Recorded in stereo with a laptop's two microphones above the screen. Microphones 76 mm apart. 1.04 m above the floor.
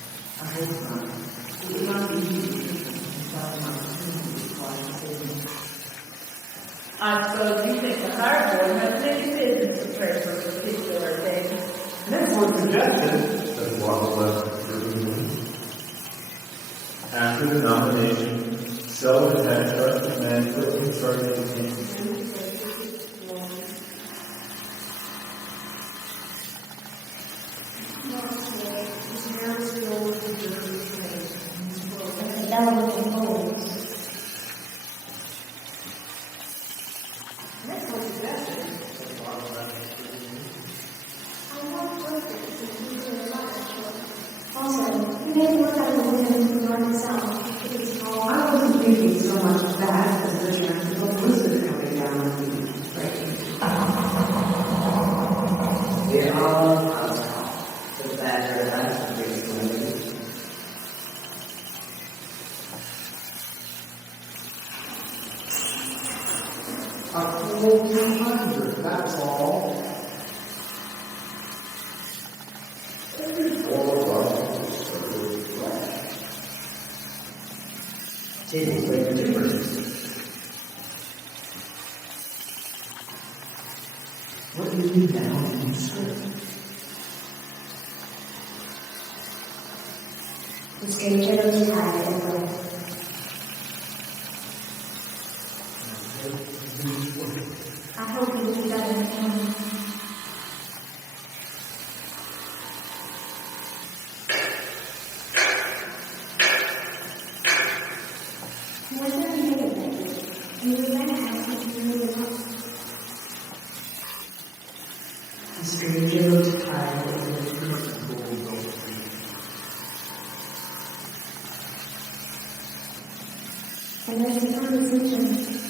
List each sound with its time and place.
0.4 s a woman speaking: 65° left (ahead or behind), 1.6 m
7.0 s a woman speaking: 25° right (ahead or behind), 0.7 m
12.1 s a man speaking: 25° left (ahead or behind), 0.8 m
17.1 s a man speaking: 55° left (ahead or behind), 0.9 m
21.7 s a woman speaking: 5° right (ahead or behind), 1.3 m
27.7 s a man speaking: 40° left (ahead or behind), 1.8 m
29.1 s a woman speaking: centre (ahead or behind), 1.2 m
32.2 s a woman speaking: 15° right (ahead or behind), 0.8 m
37.6 s a man speaking: 40° right (ahead or behind), 0.8 m
41.5 s a woman speaking: 15° left (ahead or behind), 0.9 m
44.5 s a woman speaking: 40° right (ahead or behind), 1.3 m
48.3 s a woman speaking: 45° right (ahead or behind), 1.1 m
53.6 s knocking: 65° right (ahead or behind), 1.3 m
56.0 s a man speaking: 35° right (ahead or behind), 0.8 m
64.7 s a clink: 45° left (ahead or behind), 1.2 m
67.1 s a woman speaking: 75° left (ahead or behind), 1.4 m
73.1 s a man speaking: 65° right (ahead or behind), 1.2 m
78.5 s a man speaking: 65° left (ahead or behind), 1.0 m
84.5 s a man speaking: 45° right (ahead or behind), 0.7 m
90.8 s a woman speaking: 70° left (ahead or behind), 1.0 m
95.8 s a man speaking: 35° left (ahead or behind), 1.6 m
98.0 s a woman speaking: 30° right (ahead or behind), 0.6 m
104.3 s ticking: 25° left (ahead or behind), 0.9 m
108.9 s a woman speaking: 45° right (ahead or behind), 0.8 m
115.6 s a woman speaking: 55° left (ahead or behind), 0.9 m
117.5 s a man speaking: 70° left (ahead or behind), 1.0 m
124.1 s a woman speaking: 85° right, 0.8 m